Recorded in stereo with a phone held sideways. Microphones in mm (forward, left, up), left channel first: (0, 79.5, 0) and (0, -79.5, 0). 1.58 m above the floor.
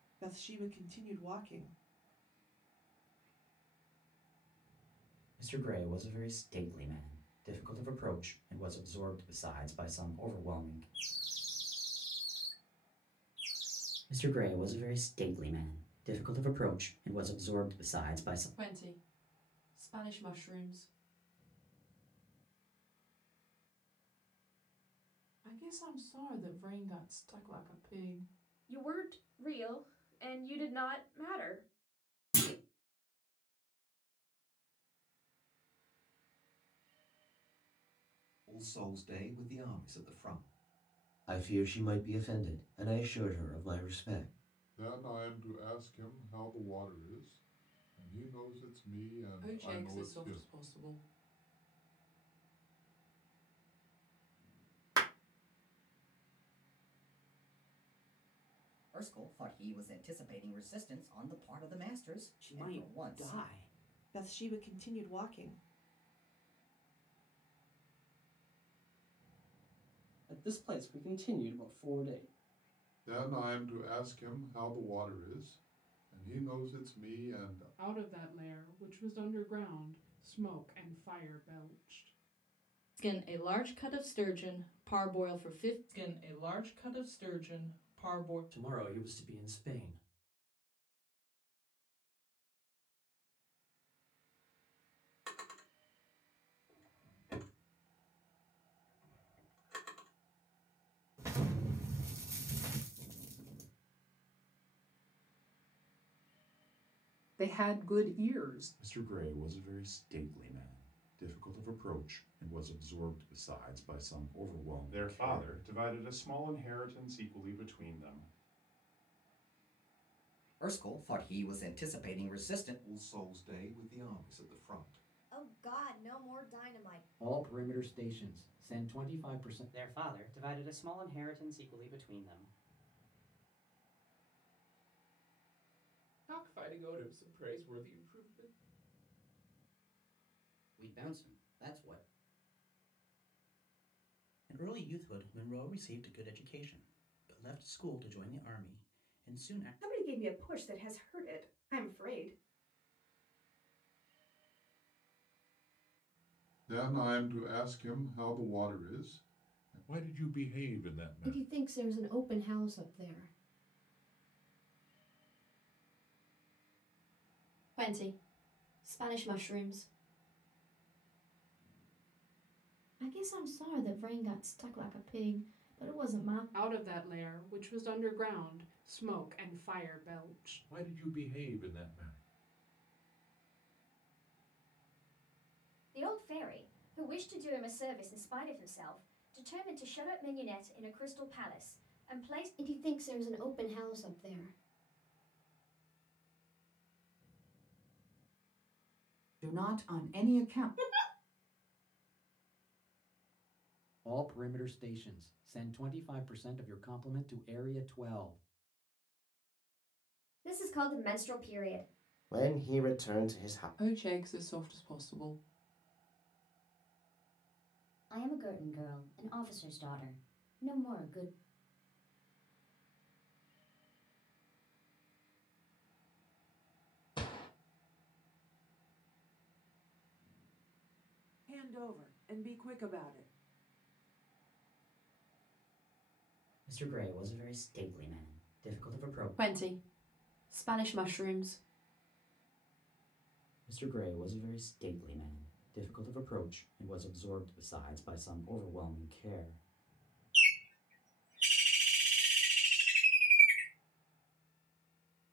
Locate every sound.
0.2 s a woman speaking: 45° right (ahead or behind), 0.8 m
5.4 s a man speaking: 75° right (ahead or behind), 1.3 m
10.9 s a bird: 45° right (ahead or behind), 1.1 m
14.1 s a man speaking: 80° right, 0.8 m
18.6 s a woman speaking: 30° right (ahead or behind), 1.6 m
25.4 s a woman speaking: 25° right (ahead or behind), 1.5 m
28.7 s a woman speaking: 20° left (ahead or behind), 0.8 m
32.3 s a clunk: 20° left (ahead or behind), 0.9 m
38.5 s a man speaking: 65° right (ahead or behind), 1.5 m
41.3 s a man speaking: 15° left (ahead or behind), 0.8 m
44.8 s a man speaking: 50° left (ahead or behind), 0.6 m
49.4 s a woman speaking: 85° right, 1.4 m
55.0 s a clap: 25° right (ahead or behind), 0.8 m
58.9 s a man speaking: 35° right (ahead or behind), 1.6 m
62.4 s a man speaking: 45° left (ahead or behind), 0.6 m
64.1 s a woman speaking: 45° left (ahead or behind), 0.5 m
70.3 s a man speaking: 30° right (ahead or behind), 0.9 m
73.1 s a man speaking: 65° right (ahead or behind), 1.0 m
77.8 s a woman speaking: 60° right (ahead or behind), 0.5 m
83.0 s a woman speaking: 55° left (ahead or behind), 0.6 m
85.9 s a woman speaking: 80° right, 1.4 m
88.5 s a man speaking: 75° right (ahead or behind), 1.1 m
95.3 s a drawer: centre (ahead or behind), 1.3 m
101.2 s an explosion: 15° right (ahead or behind), 0.6 m
107.4 s a woman speaking: 15° right (ahead or behind), 0.7 m
108.8 s a man speaking: 75° right (ahead or behind), 0.8 m
114.9 s a man speaking: 80° right, 1.4 m
120.6 s a man speaking: 80° left, 0.7 m
122.8 s a man speaking: 35° right (ahead or behind), 1.6 m
125.3 s a woman speaking: 50° left (ahead or behind), 0.6 m
127.2 s a man speaking: 15° right (ahead or behind), 1.3 m
129.7 s a man speaking: 30° right (ahead or behind), 0.9 m
136.3 s a woman speaking: 55° right (ahead or behind), 0.9 m
140.8 s a man speaking: 75° right (ahead or behind), 1.1 m
144.5 s a man speaking: 75° left (ahead or behind), 0.6 m
149.8 s a woman speaking: 75° right (ahead or behind), 1.2 m
156.7 s a man speaking: 75° right (ahead or behind), 1.7 m
159.9 s a man speaking: 60° left (ahead or behind), 0.5 m
161.2 s a woman speaking: 30° right (ahead or behind), 1.6 m
167.8 s a woman speaking: 45° right (ahead or behind), 1.0 m
173.0 s a woman speaking: 45° right (ahead or behind), 0.9 m
176.5 s a woman speaking: 70° right (ahead or behind), 0.7 m
180.7 s a man speaking: 10° left (ahead or behind), 0.7 m
185.9 s a man speaking: 45° right (ahead or behind), 1.5 m
192.6 s a woman speaking: 5° left (ahead or behind), 0.9 m
199.4 s a woman speaking: 15° right (ahead or behind), 0.9 m
200.8 s a giggle: 50° right (ahead or behind), 0.7 m
204.1 s a man speaking: centre (ahead or behind), 0.7 m
210.4 s a woman speaking: 45° left (ahead or behind), 0.8 m
212.3 s a man speaking: 25° left (ahead or behind), 0.5 m
213.8 s a woman speaking: 25° left (ahead or behind), 0.6 m
218.1 s a woman speaking: 25° left (ahead or behind), 1.0 m
227.2 s a gunshot: 30° left (ahead or behind), 0.6 m
231.5 s a woman speaking: 10° right (ahead or behind), 0.7 m
236.7 s a man speaking: 70° right (ahead or behind), 1.6 m
239.4 s a woman speaking: 10° right (ahead or behind), 0.7 m
243.7 s a man speaking: 35° left (ahead or behind), 0.7 m
250.3 s a bird: 50° right (ahead or behind), 1.2 m